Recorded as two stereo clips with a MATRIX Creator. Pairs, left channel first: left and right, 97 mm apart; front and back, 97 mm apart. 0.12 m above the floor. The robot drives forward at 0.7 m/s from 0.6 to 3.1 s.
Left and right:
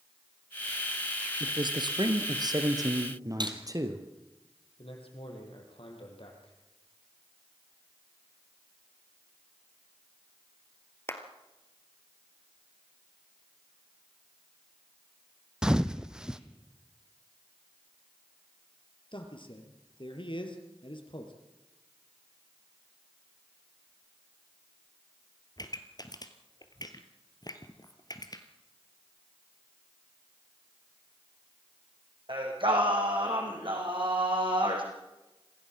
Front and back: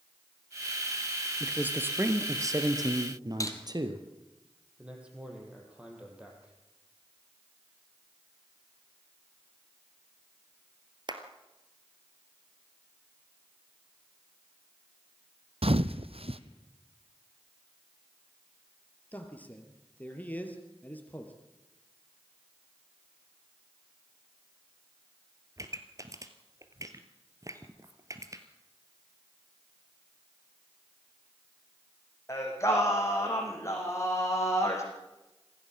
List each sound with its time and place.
1.4 s a man speaking: 105° right, 1.7 m; by 4.1 s 140° right, 2.5 m
3.4 s cutlery clinking: 50° right, 2 m
4.8 s a man speaking: 100° left, 5.5 m
11.1 s a clap: 150° left, 1.9 m
15.6 s a thud: 175° right, 0.8 m
19.1 s a man speaking: 70° left, 3 m
25.6 s a pop: 130° left, 1.7 m
32.3 s singing: 60° right, 5 m